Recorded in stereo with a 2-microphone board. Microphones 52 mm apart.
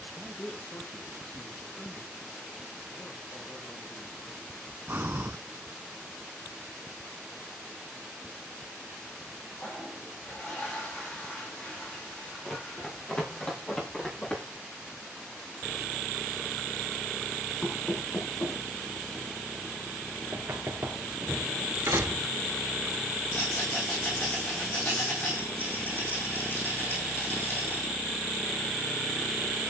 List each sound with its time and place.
0.2 s a man speaking: 20° left (ahead or behind), 5 m; by 4.6 s 40° left (ahead or behind), 10.5 m
4.9 s breathing: 45° right (ahead or behind), 0.8 m
9.6 s a toilet flushing: 30° left (ahead or behind), 5.5 m
12.4 s running footsteps: 20° left (ahead or behind), 10 m; by 14.4 s 15° left (ahead or behind), 13 m
17.6 s knocking: 35° left (ahead or behind), 5.5 m
20.3 s knocking: 60° right (ahead or behind), 1.8 m
23.3 s a rattle: 35° left (ahead or behind), 9.5 m